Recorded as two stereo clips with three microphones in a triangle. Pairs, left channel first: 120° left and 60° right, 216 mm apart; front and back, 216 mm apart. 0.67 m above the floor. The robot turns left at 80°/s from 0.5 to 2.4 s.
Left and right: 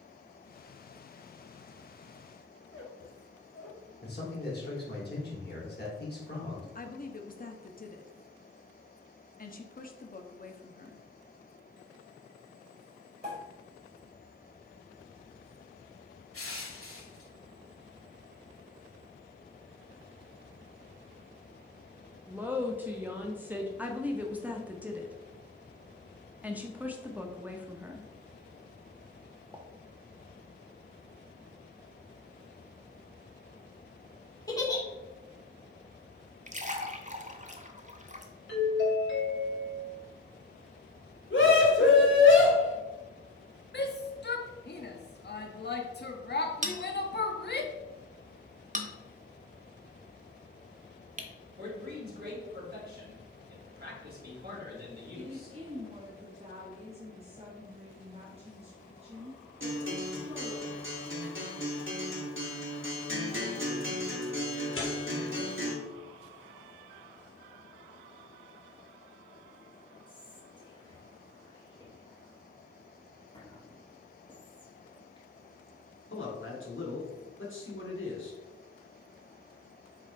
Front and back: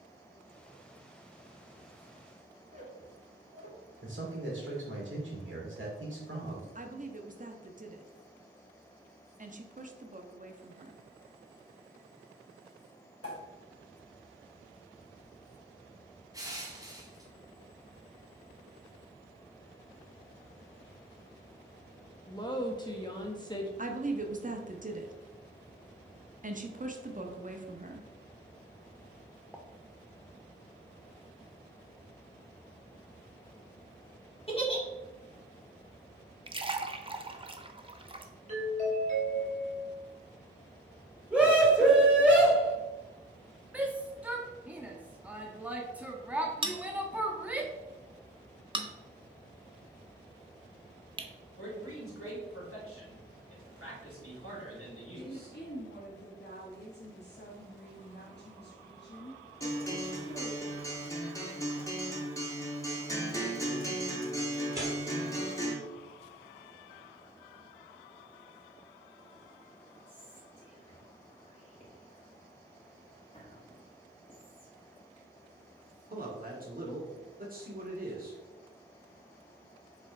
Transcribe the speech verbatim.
There's something that strikes my attention here. Is that these frogs? I believe it was that that did it. And she pushed the book away from her. Whoa, Tuyan said... I believe it was that that did it. And she pushed the book away from her. Well, that's a little. Let's see what it is.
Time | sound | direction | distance
2.6 | a squeak | 125° left | 1.4 m
4.0 | a man speaking | 160° left | 2.5 m
6.8 | a woman speaking | 145° left | 0.7 m
13.2 | a pop | 10° right | 3 m
16.3 | crushing | 105° left | 1.1 m
22.3 | a woman speaking | 5° left | 0.7 m
23.8 | a woman speaking | 140° right | 0.8 m
29.5 | a pop | 100° right | 0.8 m
34.5 | a giggle | 50° left | 1.4 m
36.5 | a splash | 110° right | 0.6 m
38.5 | a doorbell | 130° left | 1.7 m
41.3 | a scream | 95° left | 2 m
43.7 | a shout | 100° left | 0.8 m
46.6 | a bell | 110° right | 0.8 m
51.6 | a man speaking | 15° right | 2.5 m
55.1 | a woman speaking | 5° right | 1.0 m
59.6 | a guitar | 75° right | 1.3 m
64.8 | tearing paper | 105° left | 2 m
70.1 | whispering | 55° left | 1.4 m
76.1 | a man speaking | 135° left | 1.6 m